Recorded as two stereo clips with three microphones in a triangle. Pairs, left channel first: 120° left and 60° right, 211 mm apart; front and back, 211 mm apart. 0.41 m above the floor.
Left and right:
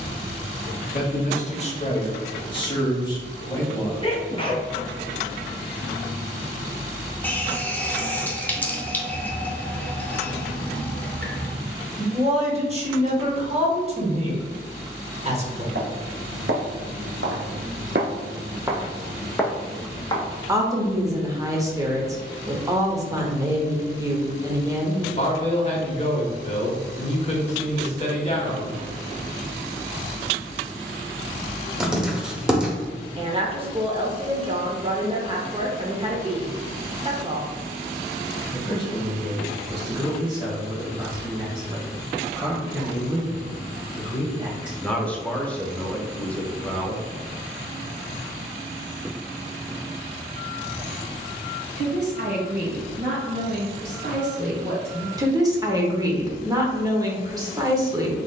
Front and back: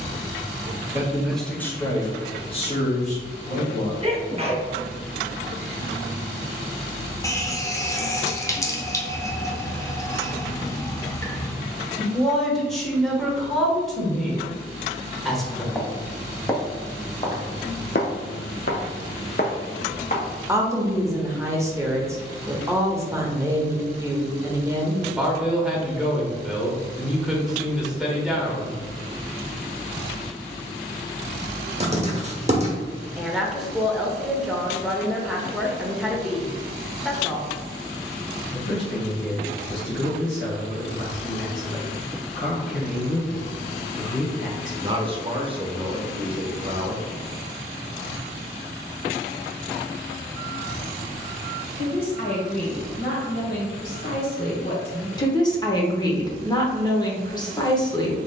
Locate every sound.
0.9 s a man speaking: 110° left, 0.9 m; by 3.9 s 50° left, 2.0 m
4.0 s a sneeze: 155° left, 0.8 m
7.2 s a running tap: 50° left, 0.6 m
12.0 s a man speaking: 85° right, 1.2 m
15.8 s footsteps: 80° right, 2.0 m; by 20.3 s 55° left, 1.6 m
20.5 s a woman speaking: 120° right, 0.9 m
25.2 s a man speaking: 95° left, 1.1 m
31.8 s writing: 145° right, 1.0 m
33.2 s a woman speaking: 90° right, 0.8 m
38.5 s a man speaking: 5° left, 2.0 m
44.8 s a man speaking: 165° right, 0.8 m
51.8 s a woman speaking: 35° right, 1.7 m
55.2 s a woman speaking: 25° right, 0.8 m